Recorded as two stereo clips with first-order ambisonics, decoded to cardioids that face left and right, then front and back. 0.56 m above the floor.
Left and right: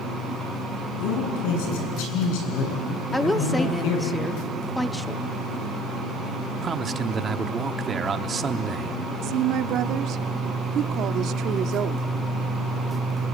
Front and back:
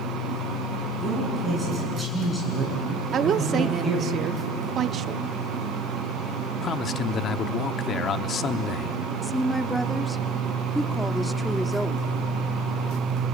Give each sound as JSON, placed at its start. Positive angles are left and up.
{"t": 1.0, "sound": "a man speaking", "azimuth_deg": 95, "distance_m": 7.0}
{"t": 3.1, "sound": "a woman speaking", "azimuth_deg": 175, "distance_m": 0.7}
{"t": 6.6, "sound": "a man speaking", "azimuth_deg": -40, "distance_m": 0.8}
{"t": 9.2, "sound": "a woman speaking", "azimuth_deg": -90, "distance_m": 0.7}